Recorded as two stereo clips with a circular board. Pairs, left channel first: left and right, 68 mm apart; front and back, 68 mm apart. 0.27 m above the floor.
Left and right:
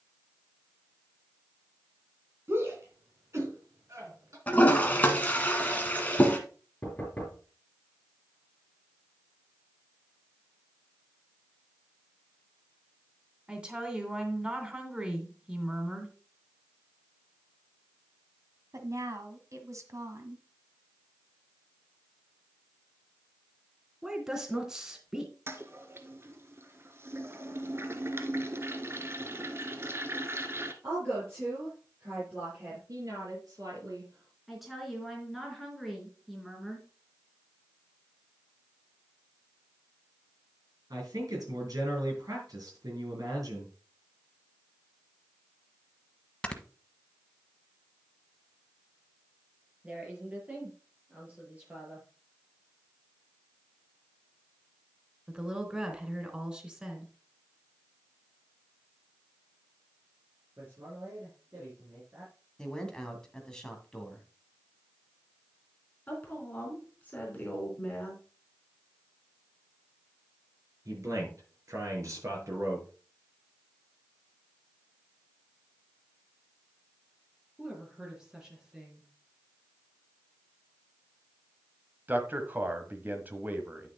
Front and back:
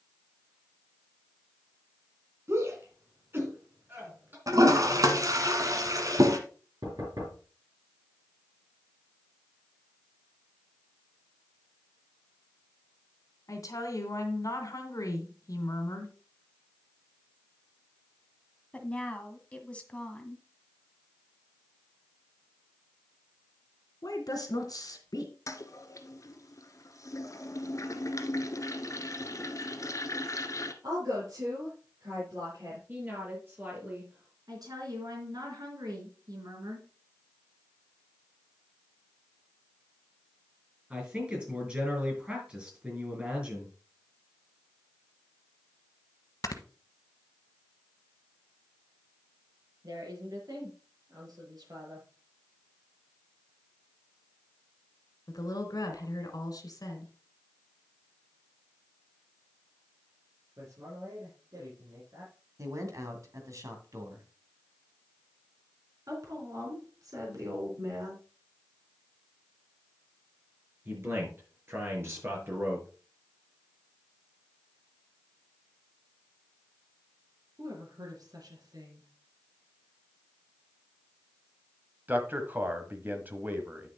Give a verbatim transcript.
I tell you I'm not hungry, he murmured. But now it was gone. Why does not speak? I'll go too, cried Blockhead. He nodded slightly. I tell you I'm not hungry, he murmured. I think it's more generally practiced than you imagine. There isn't a thing, answered his father. But the little Grub had heard all she said. Swiss marmalade? Debbie can make that. They went out at the shop door. A poem, said the old man. He blinked, trying to spot the rope. Whoever heard of such a thing? Doctor Carr began to waver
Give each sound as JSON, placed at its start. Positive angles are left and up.
{"t": 2.5, "sound": "a shout", "azimuth_deg": -135, "distance_m": 3.5}
{"t": 4.5, "sound": "a toilet flushing", "azimuth_deg": 155, "distance_m": 1.5}
{"t": 6.8, "sound": "knocking", "azimuth_deg": 160, "distance_m": 4.0}
{"t": 13.5, "sound": "a woman speaking", "azimuth_deg": -20, "distance_m": 2.5}
{"t": 18.7, "sound": "a woman speaking", "azimuth_deg": -70, "distance_m": 1.7}
{"t": 24.0, "sound": "a woman speaking", "azimuth_deg": -10, "distance_m": 2.5}
{"t": 25.5, "sound": "a toilet flushing", "azimuth_deg": -40, "distance_m": 1.0}
{"t": 30.8, "sound": "a woman speaking", "azimuth_deg": -145, "distance_m": 5.5}
{"t": 32.9, "sound": "a woman speaking", "azimuth_deg": -120, "distance_m": 4.5}
{"t": 34.5, "sound": "a woman speaking", "azimuth_deg": 180, "distance_m": 4.0}
{"t": 40.9, "sound": "a man speaking", "azimuth_deg": -110, "distance_m": 5.0}
{"t": 46.4, "sound": "snoring", "azimuth_deg": 15, "distance_m": 1.1}
{"t": 49.8, "sound": "a woman speaking", "azimuth_deg": -160, "distance_m": 5.5}
{"t": 55.3, "sound": "a woman speaking", "azimuth_deg": -15, "distance_m": 2.5}
{"t": 60.6, "sound": "a man speaking", "azimuth_deg": -140, "distance_m": 4.0}
{"t": 62.6, "sound": "a man speaking", "azimuth_deg": 165, "distance_m": 2.0}
{"t": 66.1, "sound": "a woman speaking", "azimuth_deg": 155, "distance_m": 3.5}
{"t": 70.8, "sound": "a man speaking", "azimuth_deg": -130, "distance_m": 5.0}
{"t": 77.6, "sound": "a woman speaking", "azimuth_deg": -170, "distance_m": 4.5}
{"t": 82.1, "sound": "a man speaking", "azimuth_deg": -135, "distance_m": 1.4}